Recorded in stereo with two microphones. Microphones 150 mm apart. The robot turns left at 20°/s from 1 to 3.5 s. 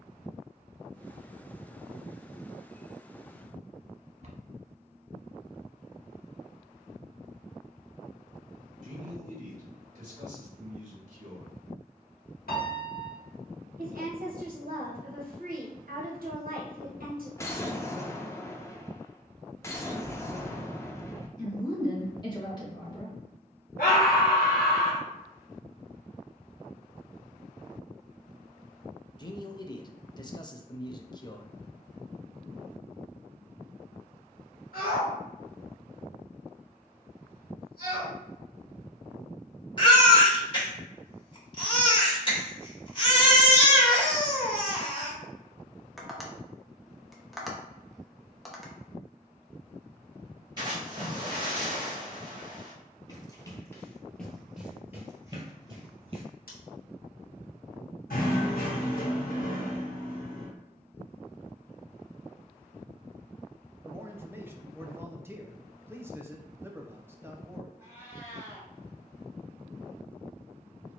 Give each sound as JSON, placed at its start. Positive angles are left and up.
{"t": 4.2, "sound": "a cupboard door", "side_deg": -50, "distance_m": 0.9}
{"t": 8.8, "sound": "a man speaking", "side_deg": -55, "distance_m": 1.8}
{"t": 12.5, "sound": "a piano", "side_deg": 80, "distance_m": 1.7}
{"t": 13.8, "sound": "a woman speaking", "side_deg": -70, "distance_m": 1.0}
{"t": 17.4, "sound": "an explosion", "side_deg": 20, "distance_m": 0.5}
{"t": 21.4, "sound": "a woman speaking", "side_deg": 30, "distance_m": 1.7}
{"t": 23.8, "sound": "a scream", "side_deg": 70, "distance_m": 1.1}
{"t": 29.2, "sound": "a man speaking", "side_deg": 30, "distance_m": 0.5}
{"t": 34.7, "sound": "a shout", "side_deg": 80, "distance_m": 1.8}
{"t": 39.8, "sound": "a baby crying", "side_deg": 30, "distance_m": 1.2}
{"t": 46.0, "sound": "tapping", "side_deg": 0, "distance_m": 0.7}
{"t": 50.6, "sound": "a splash", "side_deg": -30, "distance_m": 1.9}
{"t": 53.1, "sound": "running footsteps", "side_deg": 30, "distance_m": 1.4}
{"t": 56.5, "sound": "scissors", "side_deg": 75, "distance_m": 1.3}
{"t": 58.1, "sound": "knocking", "side_deg": 70, "distance_m": 1.2}
{"t": 63.8, "sound": "a man speaking", "side_deg": -15, "distance_m": 0.7}
{"t": 67.8, "sound": "a cat meowing", "side_deg": -15, "distance_m": 1.4}